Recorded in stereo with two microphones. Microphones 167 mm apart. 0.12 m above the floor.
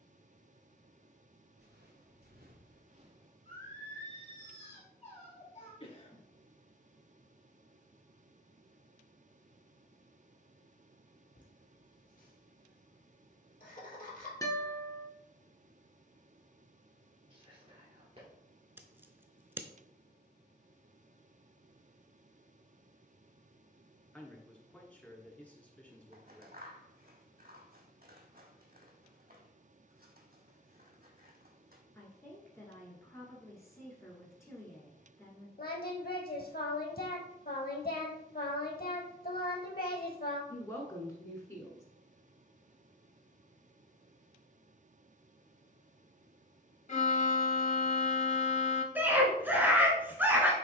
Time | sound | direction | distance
1.6 | footsteps | 85° right | 1.7 m
3.5 | singing | 40° left (ahead or behind) | 2.5 m
5.8 | a cough | 40° left (ahead or behind) | 2 m
11.4 | laughter | 55° left (ahead or behind) | 2.5 m
14.4 | a guitar | 20° left (ahead or behind) | 0.7 m
17.3 | whispering | 35° right (ahead or behind) | 1.8 m
18.8 | scissors | 15° right (ahead or behind) | 0.5 m
24.1 | a man speaking | 10° left (ahead or behind) | 1.1 m
26.1 | scissors | 65° right (ahead or behind) | 0.8 m
31.9 | a woman speaking | 15° left (ahead or behind) | 1.6 m
35.6 | singing | 70° left (ahead or behind) | 1.1 m
40.5 | a woman speaking | 20° left (ahead or behind) | 1.0 m
46.9 | a violin | 45° left (ahead or behind) | 0.5 m
49.0 | a scream | 10° right (ahead or behind) | 1.1 m